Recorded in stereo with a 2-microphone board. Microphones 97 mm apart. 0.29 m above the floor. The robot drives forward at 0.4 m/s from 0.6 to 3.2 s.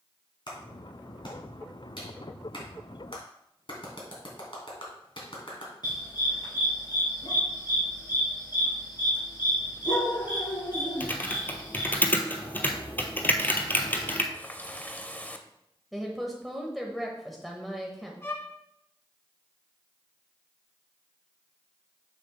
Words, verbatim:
They had postponed their breakfast on my account.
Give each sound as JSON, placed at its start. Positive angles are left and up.
{"t": 0.5, "sound": "a clap", "side_deg": 50, "distance_m": 3.0}
{"t": 5.8, "sound": "a dog barking", "side_deg": 45, "distance_m": 3.0}
{"t": 11.0, "sound": "typing on a keyboard", "side_deg": 20, "distance_m": 1.0}
{"t": 14.3, "sound": "a running tap", "side_deg": 15, "distance_m": 0.6}
{"t": 15.9, "sound": "a woman speaking", "side_deg": 0, "distance_m": 1.0}
{"t": 18.2, "sound": "a violin", "side_deg": 25, "distance_m": 2.5}